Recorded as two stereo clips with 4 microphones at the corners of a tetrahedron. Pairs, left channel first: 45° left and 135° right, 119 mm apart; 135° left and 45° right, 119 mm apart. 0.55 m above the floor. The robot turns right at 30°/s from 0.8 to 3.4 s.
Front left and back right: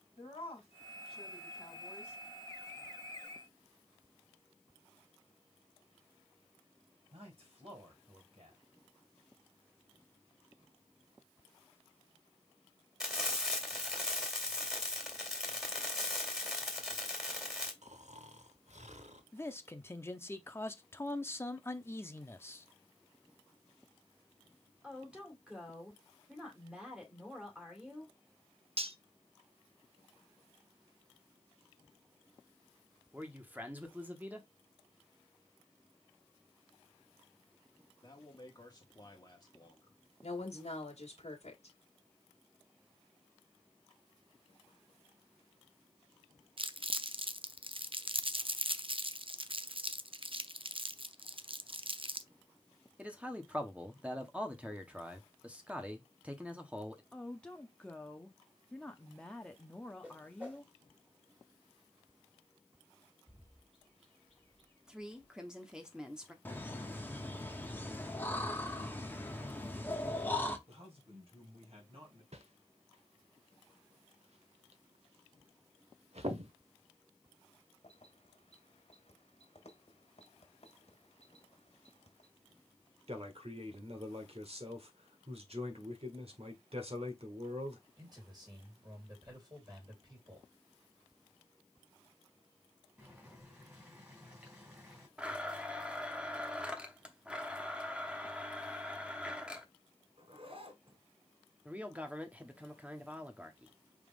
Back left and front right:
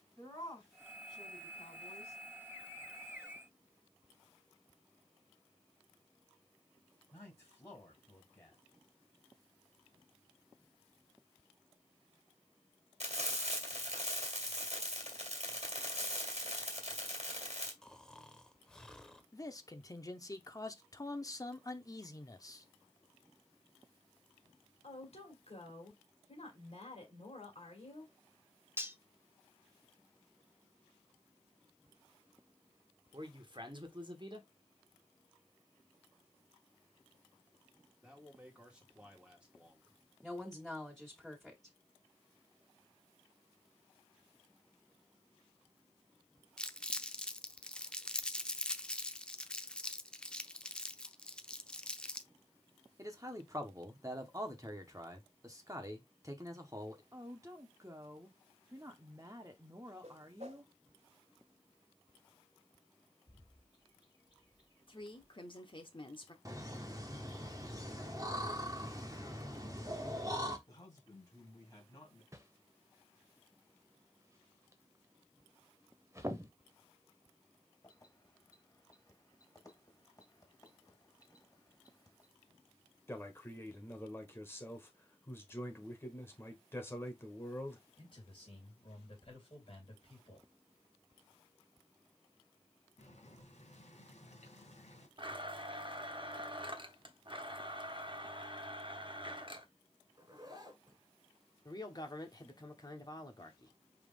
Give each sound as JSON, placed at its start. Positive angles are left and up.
{"t": 0.2, "sound": "a woman speaking", "azimuth_deg": 75, "distance_m": 3.5}
{"t": 7.1, "sound": "a man speaking", "azimuth_deg": -160, "distance_m": 3.5}
{"t": 13.0, "sound": "frying", "azimuth_deg": -50, "distance_m": 1.9}
{"t": 17.8, "sound": "snoring", "azimuth_deg": -140, "distance_m": 0.8}
{"t": 19.3, "sound": "a man speaking", "azimuth_deg": 105, "distance_m": 0.7}
{"t": 24.8, "sound": "a woman speaking", "azimuth_deg": 145, "distance_m": 2.5}
{"t": 28.8, "sound": "cutlery clinking", "azimuth_deg": -115, "distance_m": 0.5}
{"t": 33.1, "sound": "a man speaking", "azimuth_deg": -65, "distance_m": 1.2}
{"t": 38.0, "sound": "a man speaking", "azimuth_deg": 30, "distance_m": 1.5}
{"t": 40.2, "sound": "a woman speaking", "azimuth_deg": 50, "distance_m": 1.7}
{"t": 46.6, "sound": "crumpling", "azimuth_deg": -145, "distance_m": 0.5}
{"t": 53.0, "sound": "a man speaking", "azimuth_deg": -65, "distance_m": 1.0}
{"t": 57.1, "sound": "a woman speaking", "azimuth_deg": -25, "distance_m": 0.6}
{"t": 60.0, "sound": "a whoosh", "azimuth_deg": -55, "distance_m": 1.8}
{"t": 63.3, "sound": "a bird", "azimuth_deg": -170, "distance_m": 3.0}
{"t": 64.9, "sound": "a woman speaking", "azimuth_deg": 145, "distance_m": 0.8}
{"t": 66.5, "sound": "laughter", "azimuth_deg": -15, "distance_m": 1.2}
{"t": 70.7, "sound": "a man speaking", "azimuth_deg": -165, "distance_m": 2.5}
{"t": 72.3, "sound": "a whoosh", "azimuth_deg": -110, "distance_m": 0.8}
{"t": 77.8, "sound": "keys jangling", "azimuth_deg": 75, "distance_m": 1.5}
{"t": 83.1, "sound": "a man speaking", "azimuth_deg": -155, "distance_m": 1.4}
{"t": 88.0, "sound": "a man speaking", "azimuth_deg": 175, "distance_m": 3.5}
{"t": 93.0, "sound": "boiling", "azimuth_deg": 150, "distance_m": 3.0}
{"t": 95.2, "sound": "a blender", "azimuth_deg": -55, "distance_m": 0.8}
{"t": 100.2, "sound": "a zipper", "azimuth_deg": -100, "distance_m": 1.4}
{"t": 101.7, "sound": "a man speaking", "azimuth_deg": 155, "distance_m": 1.1}